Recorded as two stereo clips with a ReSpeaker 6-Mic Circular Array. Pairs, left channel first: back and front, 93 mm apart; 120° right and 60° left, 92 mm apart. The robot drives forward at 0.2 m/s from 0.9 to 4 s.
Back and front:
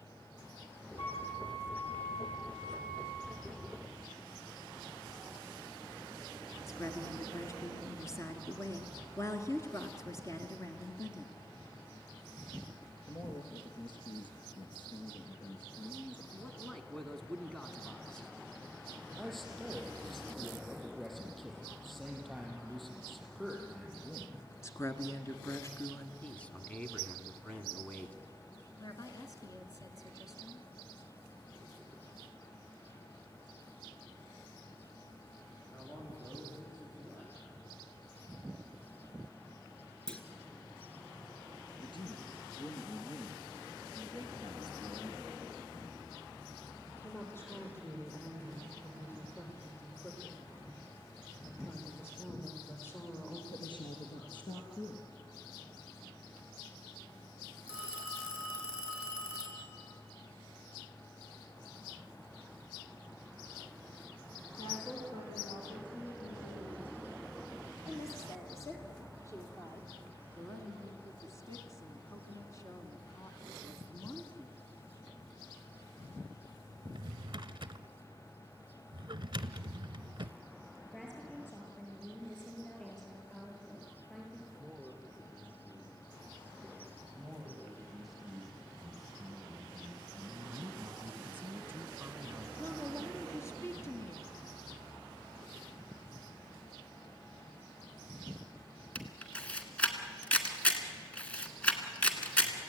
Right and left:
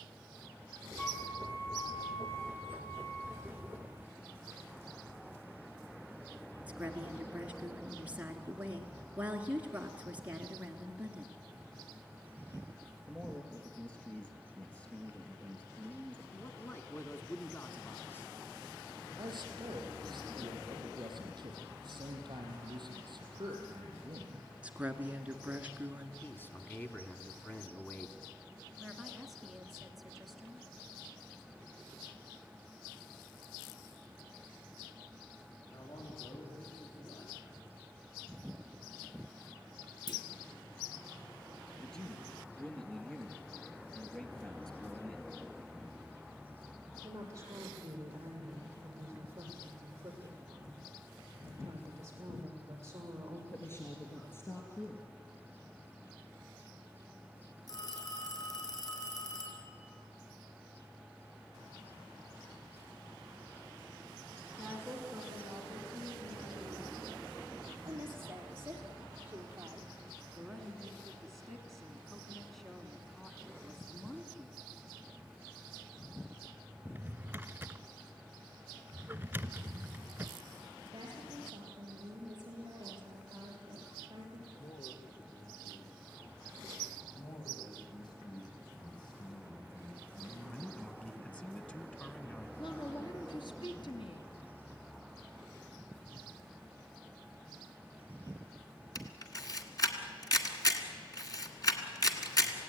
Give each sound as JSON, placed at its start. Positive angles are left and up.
{"t": 1.0, "sound": "a flute", "azimuth_deg": -175, "distance_m": 4.0}
{"t": 6.7, "sound": "a woman speaking", "azimuth_deg": 130, "distance_m": 1.8}
{"t": 13.1, "sound": "a man speaking", "azimuth_deg": 165, "distance_m": 3.0}
{"t": 16.3, "sound": "a man speaking", "azimuth_deg": -105, "distance_m": 1.1}
{"t": 19.2, "sound": "a man speaking", "azimuth_deg": 90, "distance_m": 6.5}
{"t": 24.6, "sound": "a woman speaking", "azimuth_deg": 130, "distance_m": 1.6}
{"t": 26.2, "sound": "a man speaking", "azimuth_deg": -130, "distance_m": 1.5}
{"t": 28.8, "sound": "a woman speaking", "azimuth_deg": 150, "distance_m": 2.5}
{"t": 35.7, "sound": "a man speaking", "azimuth_deg": -125, "distance_m": 7.0}
{"t": 40.1, "sound": "a clunk", "azimuth_deg": -100, "distance_m": 2.0}
{"t": 41.8, "sound": "a man speaking", "azimuth_deg": 160, "distance_m": 2.5}
{"t": 46.9, "sound": "a woman speaking", "azimuth_deg": 115, "distance_m": 6.5}
{"t": 53.5, "sound": "a woman speaking", "azimuth_deg": 180, "distance_m": 2.5}
{"t": 57.7, "sound": "a phone ringing", "azimuth_deg": -80, "distance_m": 4.5}
{"t": 64.6, "sound": "a woman speaking", "azimuth_deg": 150, "distance_m": 8.0}
{"t": 67.8, "sound": "a woman speaking", "azimuth_deg": 125, "distance_m": 3.5}
{"t": 70.3, "sound": "a woman speaking", "azimuth_deg": 155, "distance_m": 1.9}
{"t": 76.8, "sound": "a drawer", "azimuth_deg": 0, "distance_m": 0.6}
{"t": 80.8, "sound": "a woman speaking", "azimuth_deg": 95, "distance_m": 9.0}
{"t": 84.5, "sound": "a man speaking", "azimuth_deg": -80, "distance_m": 9.5}
{"t": 87.1, "sound": "a man speaking", "azimuth_deg": -90, "distance_m": 5.5}
{"t": 90.5, "sound": "a man speaking", "azimuth_deg": -50, "distance_m": 1.3}
{"t": 92.6, "sound": "a woman speaking", "azimuth_deg": -125, "distance_m": 2.5}
{"t": 99.0, "sound": "a camera shutter", "azimuth_deg": -110, "distance_m": 1.9}